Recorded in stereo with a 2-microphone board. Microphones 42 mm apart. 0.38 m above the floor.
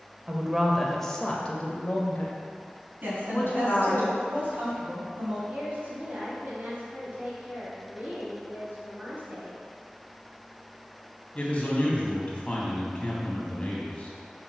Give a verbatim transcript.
I would rather have sat a little longer. Yes, and the What best about too. what's comfortable? Come on. Here's to me, and that's going to take care of me good for my sake. It is unusual to find an encampment of natives.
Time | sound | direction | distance
0.3 | a woman speaking | 20° right (ahead or behind) | 1.1 m
3.0 | a woman speaking | 55° right (ahead or behind) | 3 m
5.5 | a woman speaking | 50° right (ahead or behind) | 3 m
11.3 | a man speaking | 35° left (ahead or behind) | 2 m